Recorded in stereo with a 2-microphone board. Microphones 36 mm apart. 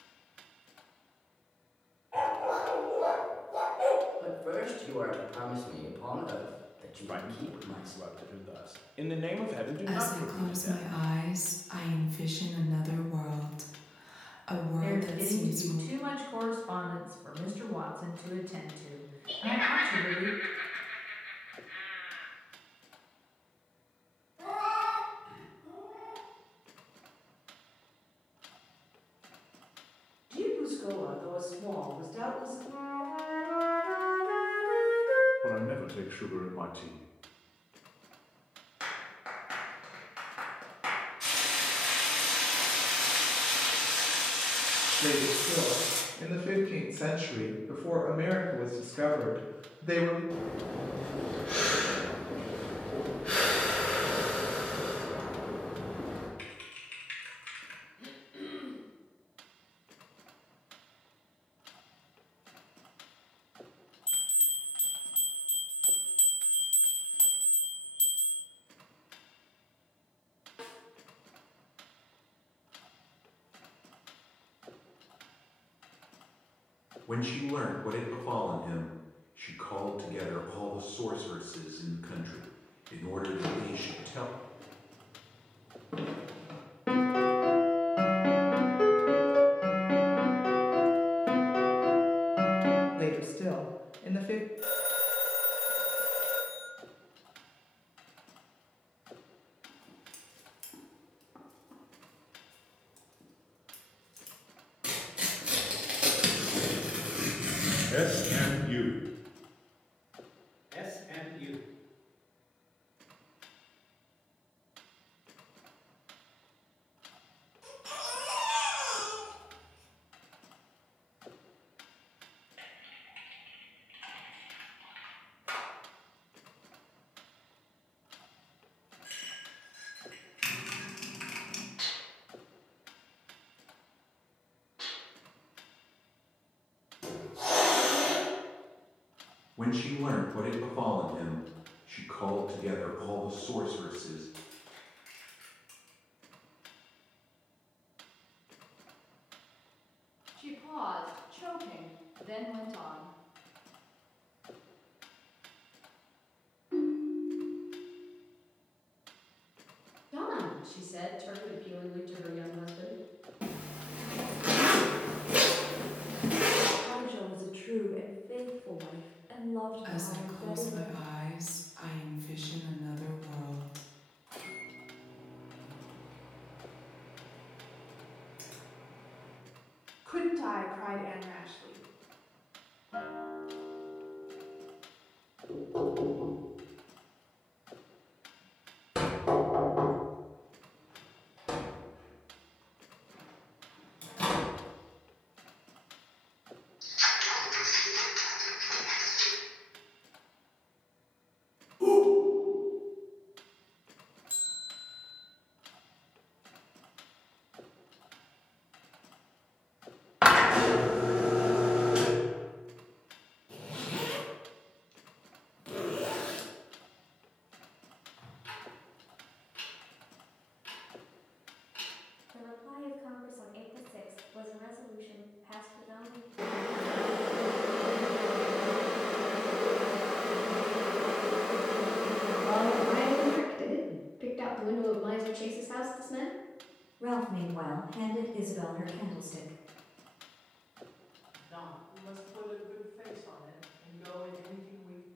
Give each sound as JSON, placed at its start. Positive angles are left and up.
{"t": 2.1, "sound": "a dog barking", "side_deg": -35, "distance_m": 1.7}
{"t": 4.2, "sound": "a man speaking", "side_deg": 5, "distance_m": 1.1}
{"t": 7.0, "sound": "a man speaking", "side_deg": -15, "distance_m": 0.5}
{"t": 9.9, "sound": "a woman speaking", "side_deg": -10, "distance_m": 0.6}
{"t": 14.8, "sound": "a woman speaking", "side_deg": -65, "distance_m": 0.8}
{"t": 19.3, "sound": "laughter", "side_deg": 40, "distance_m": 1.0}
{"t": 24.4, "sound": "a cat meowing", "side_deg": 0, "distance_m": 1.9}
{"t": 30.3, "sound": "a woman speaking", "side_deg": -40, "distance_m": 1.4}
{"t": 32.7, "sound": "a flute", "side_deg": 30, "distance_m": 0.6}
{"t": 35.4, "sound": "a man speaking", "side_deg": 55, "distance_m": 0.6}
{"t": 38.8, "sound": "a clap", "side_deg": -30, "distance_m": 1.1}
{"t": 41.2, "sound": "frying", "side_deg": 0, "distance_m": 2.0}
{"t": 45.0, "sound": "a woman speaking", "side_deg": -35, "distance_m": 0.7}
{"t": 50.3, "sound": "breathing", "side_deg": 30, "distance_m": 1.0}
{"t": 56.4, "sound": "typing on a keyboard", "side_deg": 40, "distance_m": 1.1}
{"t": 58.0, "sound": "throat clearing", "side_deg": 40, "distance_m": 0.8}
{"t": 64.1, "sound": "a bell", "side_deg": 30, "distance_m": 1.1}
{"t": 70.6, "sound": "a snare drum", "side_deg": -25, "distance_m": 0.5}
{"t": 77.1, "sound": "a man speaking", "side_deg": 60, "distance_m": 0.9}
{"t": 83.2, "sound": "a drawer", "side_deg": -20, "distance_m": 0.7}
{"t": 86.9, "sound": "a piano", "side_deg": 25, "distance_m": 0.6}
{"t": 93.0, "sound": "a woman speaking", "side_deg": 50, "distance_m": 0.5}
{"t": 94.6, "sound": "a phone ringing", "side_deg": -10, "distance_m": 1.7}
{"t": 99.7, "sound": "scissors", "side_deg": 5, "distance_m": 0.8}
{"t": 104.8, "sound": "tearing paper", "side_deg": -30, "distance_m": 0.8}
{"t": 107.9, "sound": "a man speaking", "side_deg": 20, "distance_m": 0.6}
{"t": 110.7, "sound": "a man speaking", "side_deg": -10, "distance_m": 1.5}
{"t": 117.6, "sound": "a baby crying", "side_deg": -10, "distance_m": 1.3}
{"t": 122.6, "sound": "typing on a keyboard", "side_deg": -65, "distance_m": 0.8}
{"t": 129.0, "sound": "a clink", "side_deg": 65, "distance_m": 1.1}
{"t": 130.4, "sound": "typing on a keyboard", "side_deg": 15, "distance_m": 0.5}
{"t": 131.8, "sound": "dishes clattering", "side_deg": 0, "distance_m": 1.6}
{"t": 137.0, "sound": "a hiss", "side_deg": 0, "distance_m": 1.9}
{"t": 139.6, "sound": "a man speaking", "side_deg": 10, "distance_m": 0.6}
{"t": 144.3, "sound": "crushing", "side_deg": 5, "distance_m": 1.4}
{"t": 150.4, "sound": "a woman speaking", "side_deg": -20, "distance_m": 1.0}
{"t": 156.7, "sound": "a ringtone", "side_deg": -60, "distance_m": 1.3}
{"t": 160.1, "sound": "a woman speaking", "side_deg": -20, "distance_m": 1.5}
{"t": 163.4, "sound": "a zipper", "side_deg": -35, "distance_m": 0.5}
{"t": 166.8, "sound": "a woman speaking", "side_deg": 55, "distance_m": 0.9}
{"t": 169.8, "sound": "a woman speaking", "side_deg": 0, "distance_m": 1.2}
{"t": 174.3, "sound": "a microwave", "side_deg": 5, "distance_m": 1.8}
{"t": 178.4, "sound": "a finger snap", "side_deg": -50, "distance_m": 1.0}
{"t": 180.1, "sound": "a woman speaking", "side_deg": -15, "distance_m": 1.2}
{"t": 182.9, "sound": "a guitar", "side_deg": 15, "distance_m": 1.3}
{"t": 185.5, "sound": "knocking", "side_deg": -30, "distance_m": 0.6}
{"t": 188.9, "sound": "a thud", "side_deg": -5, "distance_m": 1.0}
{"t": 194.0, "sound": "a microwave", "side_deg": 40, "distance_m": 0.8}
{"t": 196.8, "sound": "scissors", "side_deg": 0, "distance_m": 1.0}
{"t": 201.8, "sound": "a shout", "side_deg": -10, "distance_m": 1.8}
{"t": 204.3, "sound": "a bell", "side_deg": -55, "distance_m": 0.6}
{"t": 210.2, "sound": "a drill", "side_deg": -25, "distance_m": 0.9}
{"t": 213.5, "sound": "a zipper", "side_deg": 30, "distance_m": 0.6}
{"t": 218.2, "sound": "ticking", "side_deg": 50, "distance_m": 1.0}
{"t": 222.3, "sound": "a woman speaking", "side_deg": -65, "distance_m": 1.3}
{"t": 226.4, "sound": "boiling", "side_deg": -10, "distance_m": 0.6}
{"t": 232.4, "sound": "a woman speaking", "side_deg": 20, "distance_m": 0.9}
{"t": 237.0, "sound": "a woman speaking", "side_deg": -50, "distance_m": 0.9}
{"t": 241.3, "sound": "a woman speaking", "side_deg": 0, "distance_m": 1.8}